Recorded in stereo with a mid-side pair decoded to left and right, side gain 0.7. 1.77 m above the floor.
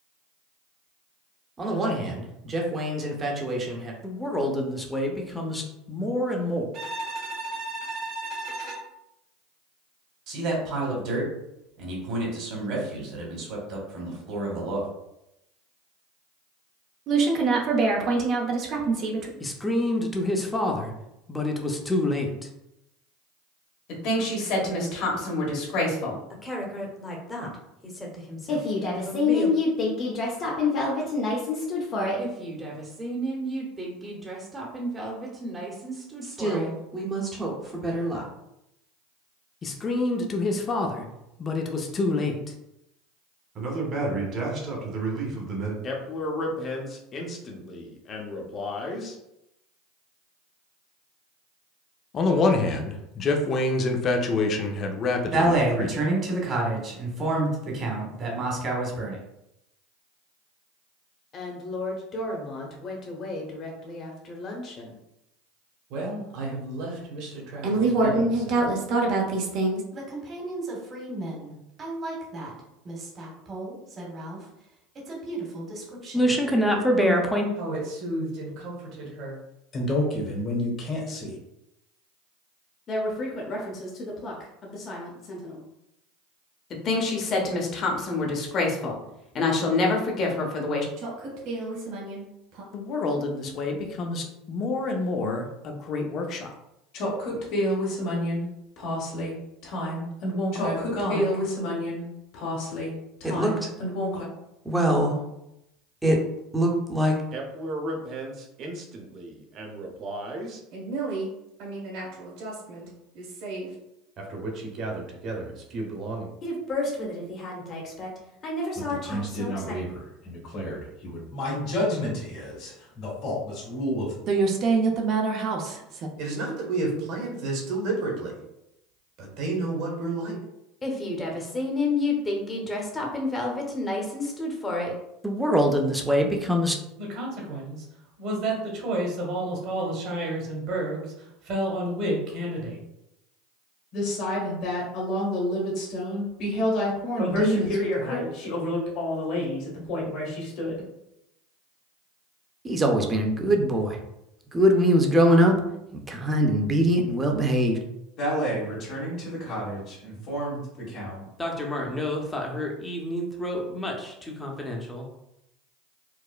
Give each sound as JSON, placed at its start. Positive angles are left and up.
{"t": 1.6, "sound": "a man speaking", "azimuth_deg": -25, "distance_m": 1.0}
{"t": 4.0, "sound": "a man speaking", "azimuth_deg": 5, "distance_m": 0.7}
{"t": 6.7, "sound": "a violin", "azimuth_deg": -50, "distance_m": 1.2}
{"t": 10.3, "sound": "a man speaking", "azimuth_deg": -55, "distance_m": 1.7}
{"t": 17.1, "sound": "a woman speaking", "azimuth_deg": -50, "distance_m": 0.7}
{"t": 19.4, "sound": "a man speaking", "azimuth_deg": 10, "distance_m": 0.7}
{"t": 23.9, "sound": "a woman speaking", "azimuth_deg": 60, "distance_m": 1.4}
{"t": 26.3, "sound": "a woman speaking", "azimuth_deg": 15, "distance_m": 1.0}
{"t": 28.5, "sound": "a woman speaking", "azimuth_deg": 45, "distance_m": 0.7}
{"t": 32.2, "sound": "a woman speaking", "azimuth_deg": -15, "distance_m": 0.9}
{"t": 36.2, "sound": "a woman speaking", "azimuth_deg": -25, "distance_m": 0.9}
{"t": 39.6, "sound": "a man speaking", "azimuth_deg": 30, "distance_m": 0.5}
{"t": 43.5, "sound": "a man speaking", "azimuth_deg": -45, "distance_m": 1.5}
{"t": 45.8, "sound": "a man speaking", "azimuth_deg": 35, "distance_m": 0.8}
{"t": 52.1, "sound": "a man speaking", "azimuth_deg": 40, "distance_m": 0.5}
{"t": 55.3, "sound": "a man speaking", "azimuth_deg": -35, "distance_m": 1.3}
{"t": 61.3, "sound": "a woman speaking", "azimuth_deg": 40, "distance_m": 1.2}
{"t": 65.9, "sound": "a man speaking", "azimuth_deg": -65, "distance_m": 1.4}
{"t": 67.6, "sound": "a woman speaking", "azimuth_deg": -65, "distance_m": 1.0}
{"t": 69.9, "sound": "a woman speaking", "azimuth_deg": -35, "distance_m": 1.3}
{"t": 76.1, "sound": "a woman speaking", "azimuth_deg": 5, "distance_m": 0.7}
{"t": 77.5, "sound": "a woman speaking", "azimuth_deg": -55, "distance_m": 1.6}
{"t": 79.7, "sound": "a man speaking", "azimuth_deg": 35, "distance_m": 1.3}
{"t": 82.9, "sound": "a woman speaking", "azimuth_deg": 40, "distance_m": 0.9}
{"t": 86.7, "sound": "a woman speaking", "azimuth_deg": 45, "distance_m": 0.9}
{"t": 91.0, "sound": "a woman speaking", "azimuth_deg": -60, "distance_m": 1.9}
{"t": 92.7, "sound": "a man speaking", "azimuth_deg": 50, "distance_m": 0.7}
{"t": 96.9, "sound": "a woman speaking", "azimuth_deg": 65, "distance_m": 1.3}
{"t": 100.5, "sound": "a woman speaking", "azimuth_deg": 65, "distance_m": 2.0}
{"t": 103.2, "sound": "a woman speaking", "azimuth_deg": -10, "distance_m": 0.9}
{"t": 107.3, "sound": "a man speaking", "azimuth_deg": -50, "distance_m": 0.9}
{"t": 110.7, "sound": "a woman speaking", "azimuth_deg": -70, "distance_m": 1.8}
{"t": 114.2, "sound": "a man speaking", "azimuth_deg": -50, "distance_m": 1.1}
{"t": 116.4, "sound": "a woman speaking", "azimuth_deg": 40, "distance_m": 1.3}
{"t": 118.8, "sound": "a man speaking", "azimuth_deg": 50, "distance_m": 1.4}
{"t": 121.3, "sound": "a man speaking", "azimuth_deg": 55, "distance_m": 1.9}
{"t": 124.3, "sound": "a woman speaking", "azimuth_deg": -45, "distance_m": 0.7}
{"t": 126.2, "sound": "a man speaking", "azimuth_deg": -65, "distance_m": 1.6}
{"t": 130.8, "sound": "a woman speaking", "azimuth_deg": 20, "distance_m": 1.0}
{"t": 135.2, "sound": "a man speaking", "azimuth_deg": -5, "distance_m": 0.6}
{"t": 137.0, "sound": "a man speaking", "azimuth_deg": -55, "distance_m": 1.4}
{"t": 143.9, "sound": "a woman speaking", "azimuth_deg": 50, "distance_m": 1.4}
{"t": 147.2, "sound": "a man speaking", "azimuth_deg": 65, "distance_m": 1.8}
{"t": 152.7, "sound": "a man speaking", "azimuth_deg": -20, "distance_m": 0.6}
{"t": 158.2, "sound": "a man speaking", "azimuth_deg": 60, "distance_m": 1.5}
{"t": 161.4, "sound": "a man speaking", "azimuth_deg": 15, "distance_m": 0.8}